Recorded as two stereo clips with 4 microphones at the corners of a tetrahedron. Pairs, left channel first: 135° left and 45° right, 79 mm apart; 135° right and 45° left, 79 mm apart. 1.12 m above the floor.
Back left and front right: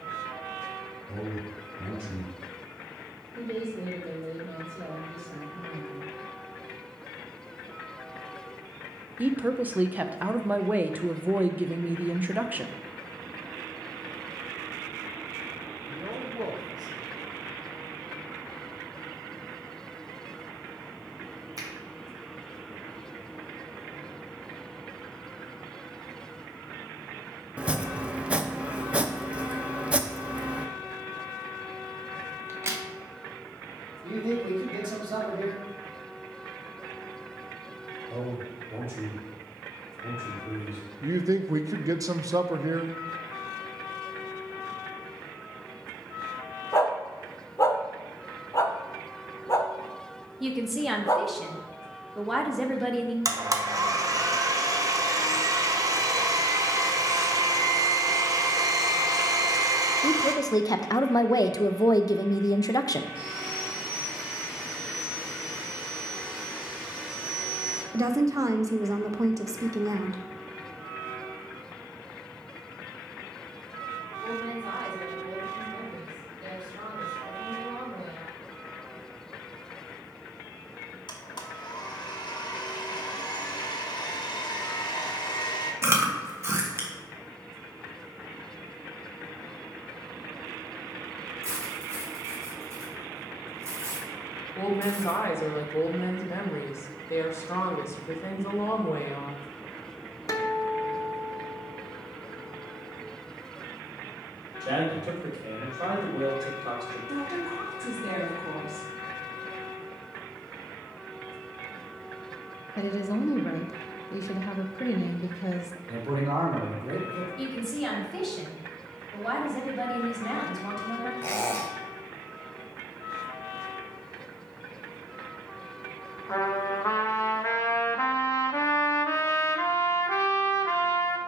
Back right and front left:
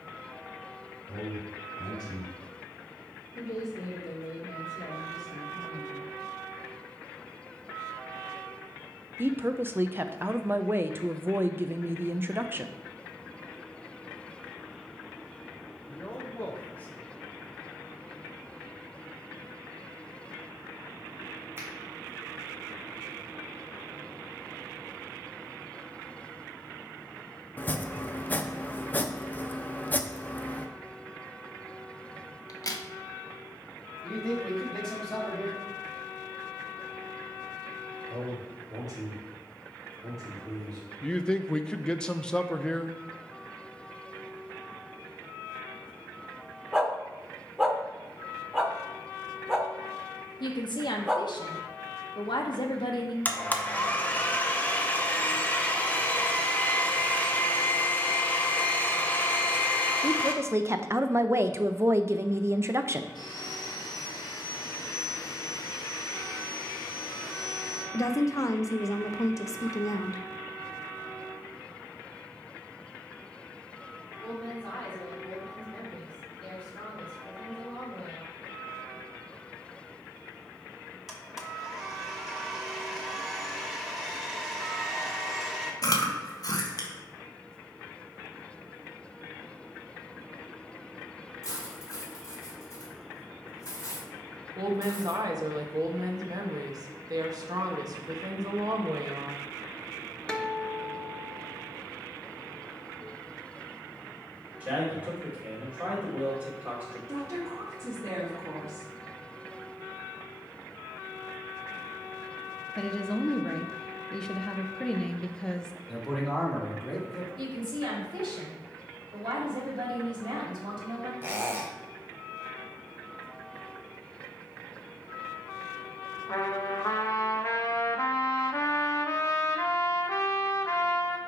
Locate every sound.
1.1 s a man speaking: 105° right, 3.5 m
3.4 s a woman speaking: 90° right, 2.5 m
9.2 s a woman speaking: 5° left, 0.5 m
15.9 s a man speaking: 65° right, 1.3 m
21.6 s a finger snap: 10° right, 3 m
27.6 s chopping: 100° right, 0.5 m
32.5 s a crack: 95° right, 0.8 m
34.0 s a man speaking: 50° right, 2.5 m
38.1 s a man speaking: 15° left, 3 m
41.0 s a man speaking: 60° right, 0.5 m
46.7 s a dog barking: 125° left, 0.9 m
50.4 s a woman speaking: 135° right, 1.2 m
53.2 s a blender: 70° right, 0.8 m
60.0 s a woman speaking: 100° left, 0.5 m
63.1 s sawing: 115° right, 2.5 m
67.9 s a woman speaking: 85° right, 0.7 m
74.2 s a woman speaking: 65° right, 3.5 m
81.1 s a blender: 130° left, 1.2 m
85.8 s chewing: 95° right, 1.2 m
91.4 s cutlery clinking: 90° right, 2.0 m
94.6 s a woman speaking: 85° left, 1.1 m
100.3 s a guitar: 150° left, 0.8 m
104.6 s a man speaking: 30° right, 3 m
107.1 s a woman speaking: straight ahead, 2.5 m
112.8 s a woman speaking: 150° left, 0.7 m
115.9 s a man speaking: 45° right, 1.9 m
117.4 s a woman speaking: 50° left, 2.5 m
121.2 s a squeak: 90° left, 1.1 m
126.3 s a trumpet: 175° right, 0.7 m